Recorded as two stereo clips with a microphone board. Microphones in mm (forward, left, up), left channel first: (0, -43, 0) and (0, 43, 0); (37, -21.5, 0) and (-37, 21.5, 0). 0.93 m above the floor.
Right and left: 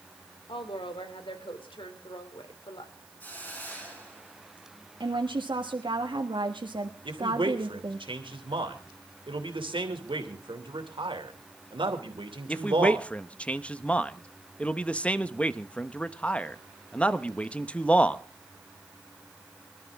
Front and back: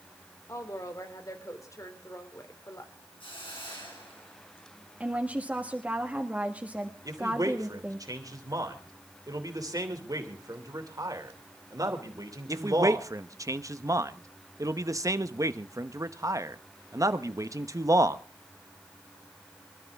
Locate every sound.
0.5 s a woman speaking: 80° right, 2.5 m
3.2 s a hiss: 20° right, 6 m
5.0 s a woman speaking: 80° left, 1.6 m
7.0 s a man speaking: 105° left, 3 m
12.5 s a man speaking: 165° right, 0.9 m